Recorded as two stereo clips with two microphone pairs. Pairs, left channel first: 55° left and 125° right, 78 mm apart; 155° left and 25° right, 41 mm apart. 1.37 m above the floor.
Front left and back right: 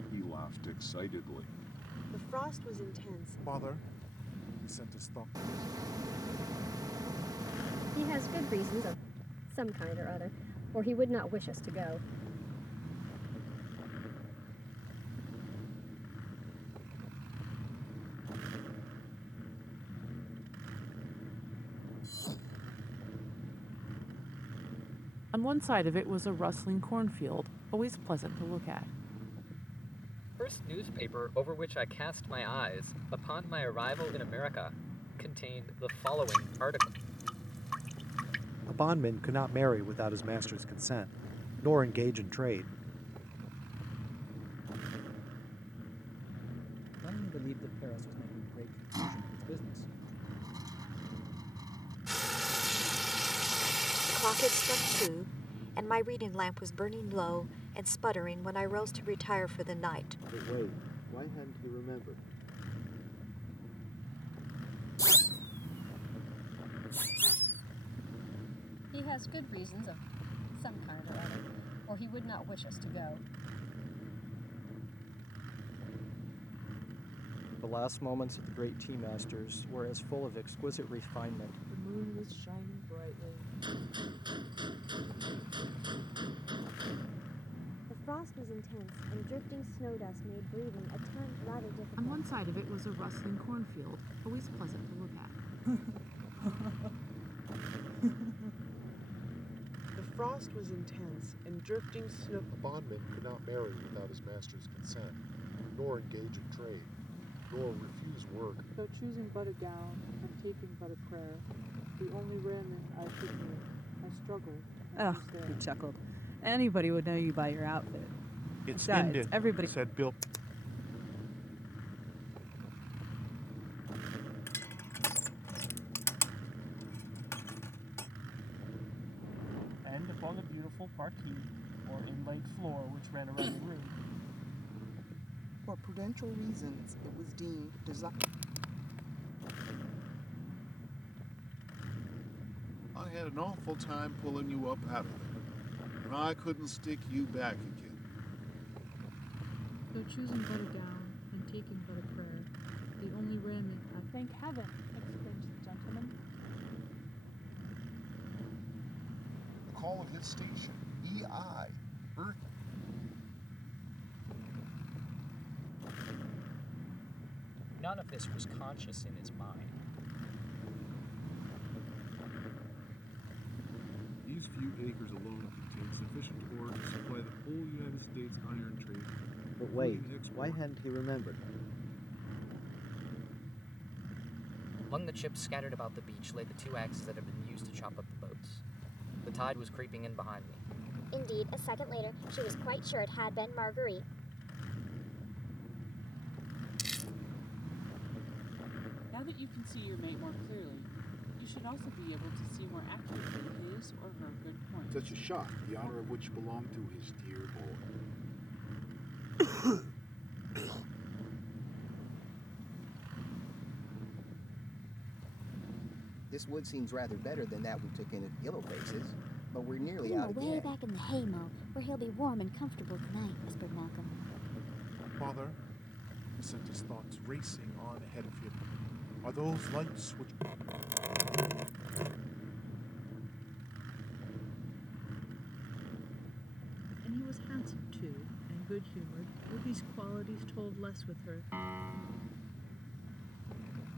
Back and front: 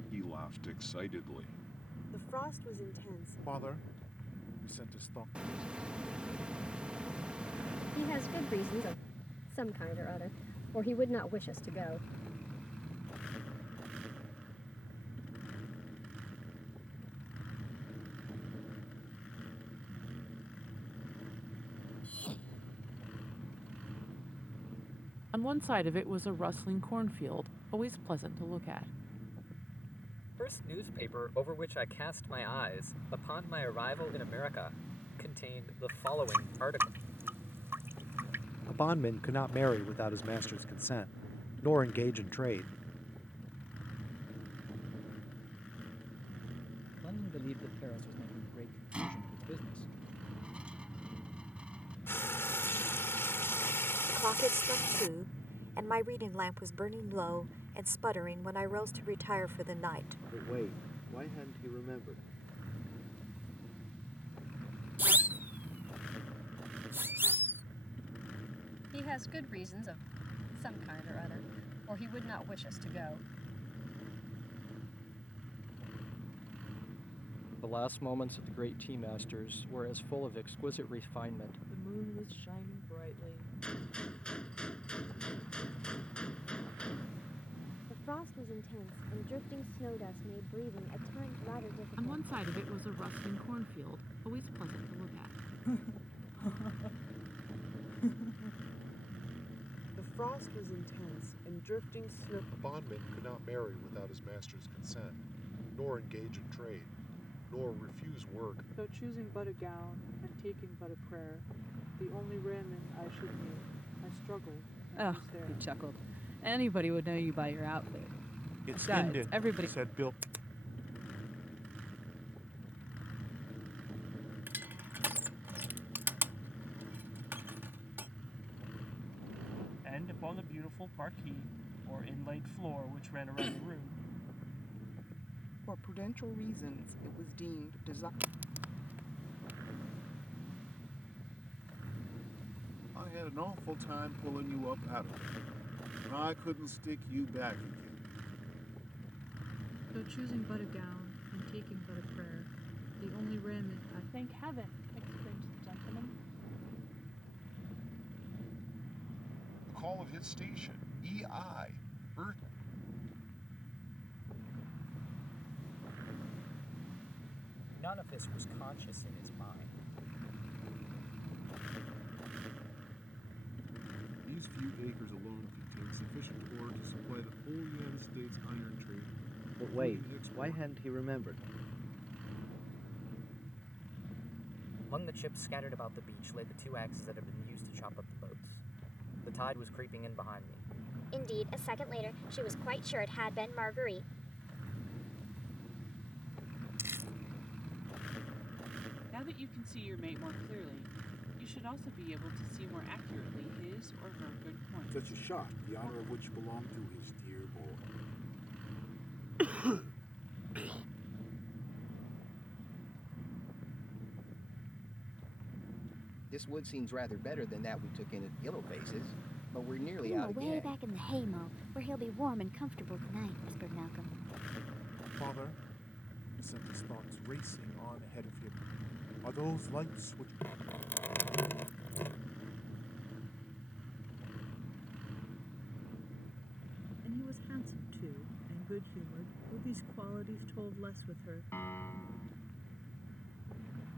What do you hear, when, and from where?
0.1 s a man speaking: 80° left
2.1 s a woman speaking: 135° left
3.5 s a man speaking: 105° left
5.3 s a hiss: 85° right
8.0 s a woman speaking: 175° left
22.0 s a thud: 100° left
25.3 s a woman speaking: 65° right
30.4 s a man speaking: 125° left
35.9 s a running tap: 35° right
38.7 s a man speaking: straight behind
47.0 s a man speaking: 100° left
48.9 s a rattle: 90° right
52.1 s frying: 145° left
54.1 s a woman speaking: 25° right
60.3 s a man speaking: 65° left
65.0 s a siren: 10° left; by 67.6 s 10° right
68.9 s a woman speaking: 55° left
77.6 s a man speaking: 110° left
81.7 s a woman speaking: 160° right
83.6 s a gunshot: 140° right
87.9 s a woman speaking: 105° left
92.0 s a woman speaking: 75° right
95.7 s laughter: 175° right
100.0 s a woman speaking: 155° left
102.5 s a man speaking: 105° right
108.8 s a woman speaking: 110° right
115.0 s a woman speaking: 70° right
118.7 s a man speaking: 60° right
120.2 s a finger snap: 10° left
124.5 s crushing: straight ahead
129.8 s a man speaking: 100° right
133.4 s throat clearing: 140° right
135.7 s a woman speaking: 160° right
138.2 s a crack: 60° right
142.9 s a man speaking: 40° right
149.9 s a woman speaking: 50° left
154.1 s a woman speaking: 25° left
159.7 s a man speaking: 95° right
167.7 s a man speaking: 135° left
174.3 s a man speaking: 10° right
179.6 s a man speaking: 20° left
184.9 s a man speaking: 145° left
191.1 s a woman speaking: 80° left
196.8 s crumpling: 35° right
199.1 s a woman speaking: 40° left
204.9 s a man speaking: 160° left
209.4 s a cough: 80° right
216.3 s a man speaking: 95° left
219.8 s a woman speaking: 30° left
225.2 s a man speaking: 155° left
230.4 s dripping: straight behind
237.0 s a woman speaking: 45° right
241.5 s a piano: 170° left